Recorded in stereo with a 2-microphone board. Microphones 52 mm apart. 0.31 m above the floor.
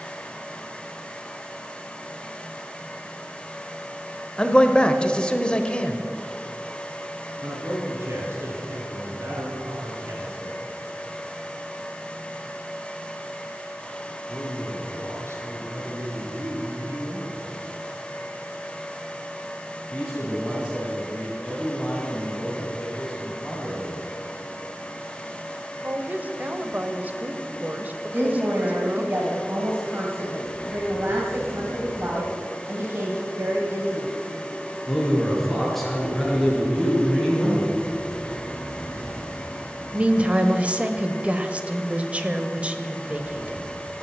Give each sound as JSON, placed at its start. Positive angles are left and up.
{"t": 4.4, "sound": "a man speaking", "side_deg": 20, "distance_m": 1.2}
{"t": 7.4, "sound": "a man speaking", "side_deg": -55, "distance_m": 5.0}
{"t": 14.3, "sound": "a man speaking", "side_deg": -65, "distance_m": 4.5}
{"t": 19.9, "sound": "a man speaking", "side_deg": 5, "distance_m": 2.5}
{"t": 25.8, "sound": "a woman speaking", "side_deg": -30, "distance_m": 1.1}
{"t": 28.1, "sound": "a woman speaking", "side_deg": -40, "distance_m": 2.0}
{"t": 34.9, "sound": "a man speaking", "side_deg": 5, "distance_m": 4.5}
{"t": 39.9, "sound": "a woman speaking", "side_deg": -25, "distance_m": 1.1}